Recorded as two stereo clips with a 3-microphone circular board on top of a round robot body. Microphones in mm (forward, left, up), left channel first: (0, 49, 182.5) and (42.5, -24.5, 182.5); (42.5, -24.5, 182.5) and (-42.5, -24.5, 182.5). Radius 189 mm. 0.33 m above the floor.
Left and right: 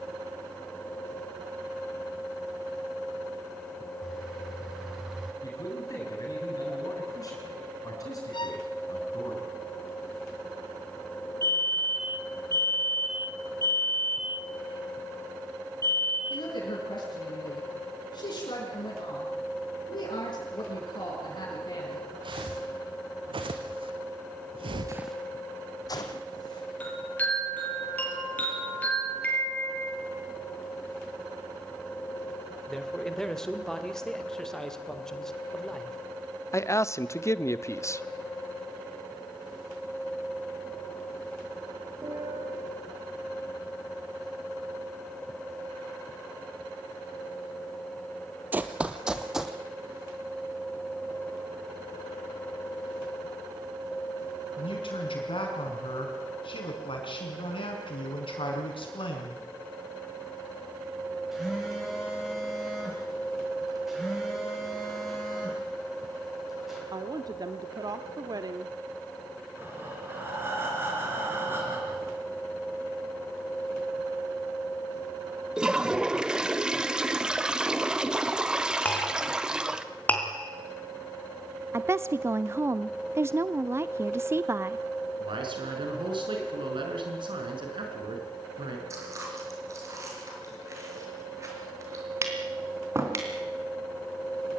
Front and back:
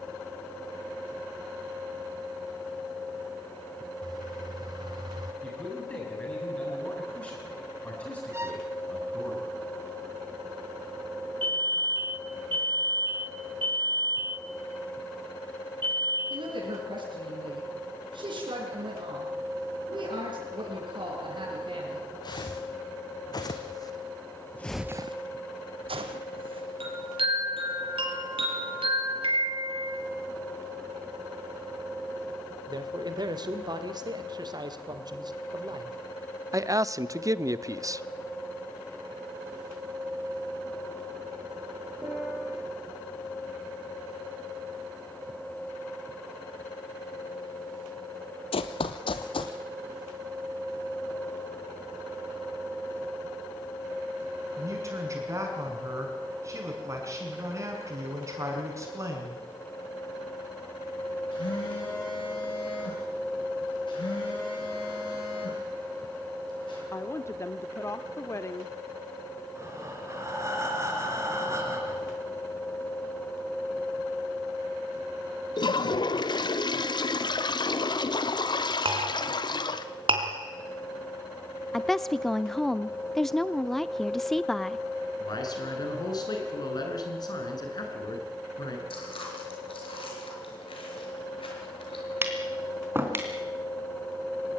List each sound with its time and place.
4.0 s a bird: 145° right, 3 m
5.4 s a man speaking: 75° left, 8 m
8.3 s a violin: 125° left, 1.8 m
11.4 s a fire alarm: 175° left, 5 m
16.3 s a woman speaking: 150° left, 6.5 m
22.2 s footsteps: 35° right, 4 m; by 26.7 s 160° left, 2.5 m
26.8 s a chime: 165° right, 5 m
32.7 s a man speaking: 155° right, 2.5 m
36.5 s a man speaking: 155° left, 1.1 m
42.0 s a piano: 105° right, 6 m
48.5 s running footsteps: 10° left, 0.9 m; by 49.5 s 25° left, 1.8 m
54.6 s a man speaking: 125° left, 6 m
61.3 s a phone buzzing: 30° left, 9.5 m
66.9 s a woman speaking: 45° right, 1.3 m
69.5 s breathing: 125° right, 4 m
75.6 s a toilet flushing: 20° left, 1.5 m
78.8 s a clink: 165° right, 4.5 m
81.7 s a woman speaking: 85° right, 0.9 m
85.2 s a man speaking: 40° right, 6 m
88.9 s chewing: 5° right, 6 m
92.2 s tapping: 115° right, 3.5 m